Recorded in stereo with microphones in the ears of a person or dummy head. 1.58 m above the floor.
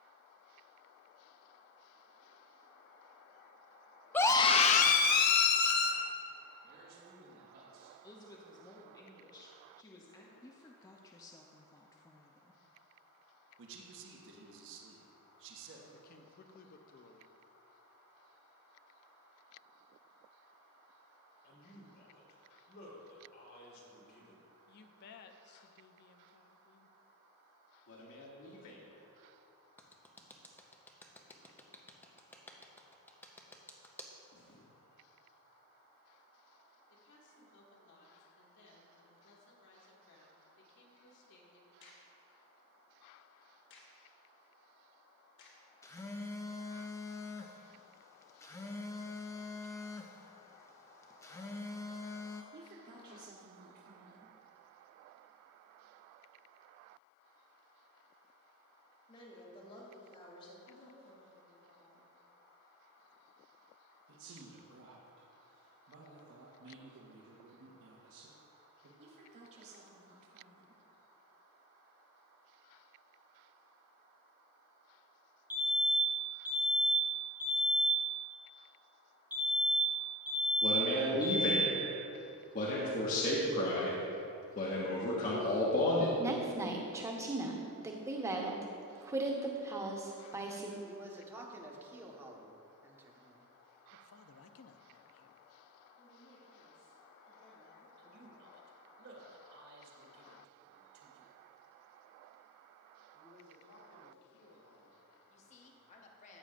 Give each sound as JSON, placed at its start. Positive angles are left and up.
{"t": 4.1, "sound": "a scream", "side_deg": 5, "distance_m": 0.6}
{"t": 6.6, "sound": "a man speaking", "side_deg": -50, "distance_m": 1.9}
{"t": 8.0, "sound": "a woman speaking", "side_deg": 20, "distance_m": 1.2}
{"t": 10.4, "sound": "a woman speaking", "side_deg": 15, "distance_m": 0.6}
{"t": 13.6, "sound": "a man speaking", "side_deg": -70, "distance_m": 1.3}
{"t": 15.9, "sound": "a man speaking", "side_deg": 45, "distance_m": 0.8}
{"t": 21.4, "sound": "a man speaking", "side_deg": 55, "distance_m": 3.5}
{"t": 24.7, "sound": "a woman speaking", "side_deg": 55, "distance_m": 0.6}
{"t": 27.9, "sound": "a man speaking", "side_deg": 70, "distance_m": 2.0}
{"t": 29.8, "sound": "a clap", "side_deg": 10, "distance_m": 0.8}
{"t": 34.3, "sound": "a thud", "side_deg": 55, "distance_m": 1.6}
{"t": 36.9, "sound": "a woman speaking", "side_deg": 65, "distance_m": 2.0}
{"t": 41.8, "sound": "a crack", "side_deg": 65, "distance_m": 1.2}
{"t": 45.8, "sound": "a phone buzzing", "side_deg": 15, "distance_m": 0.5}
{"t": 52.5, "sound": "a woman speaking", "side_deg": -45, "distance_m": 1.2}
{"t": 59.1, "sound": "a woman speaking", "side_deg": 25, "distance_m": 2.5}
{"t": 60.7, "sound": "a woman speaking", "side_deg": 60, "distance_m": 1.8}
{"t": 64.1, "sound": "a man speaking", "side_deg": -70, "distance_m": 1.1}
{"t": 69.0, "sound": "a woman speaking", "side_deg": -40, "distance_m": 3.5}
{"t": 75.5, "sound": "a fire alarm", "side_deg": -10, "distance_m": 1.5}
{"t": 80.6, "sound": "a man speaking", "side_deg": 45, "distance_m": 1.5}
{"t": 86.2, "sound": "a woman speaking", "side_deg": -10, "distance_m": 1.0}
{"t": 90.8, "sound": "a man speaking", "side_deg": -15, "distance_m": 1.4}
{"t": 93.9, "sound": "a man speaking", "side_deg": 70, "distance_m": 0.5}
{"t": 96.0, "sound": "a woman speaking", "side_deg": 30, "distance_m": 2.0}
{"t": 98.0, "sound": "a man speaking", "side_deg": -70, "distance_m": 2.5}
{"t": 103.1, "sound": "a man speaking", "side_deg": 75, "distance_m": 3.0}
{"t": 105.3, "sound": "a woman speaking", "side_deg": 35, "distance_m": 1.1}